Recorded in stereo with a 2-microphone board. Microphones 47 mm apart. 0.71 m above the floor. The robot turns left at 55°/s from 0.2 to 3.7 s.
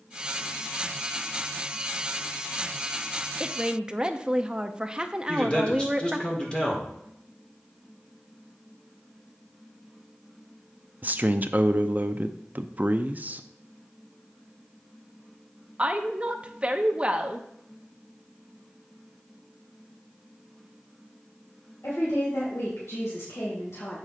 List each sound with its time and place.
3.4 s a woman speaking: 10° right (ahead or behind), 0.6 m; by 6.3 s 20° right (ahead or behind), 0.6 m
5.3 s a man speaking: 20° left (ahead or behind), 2 m
11.0 s a man speaking: 35° right (ahead or behind), 0.5 m
15.8 s a woman speaking: 25° right (ahead or behind), 0.7 m
21.8 s a woman speaking: 80° left, 3.5 m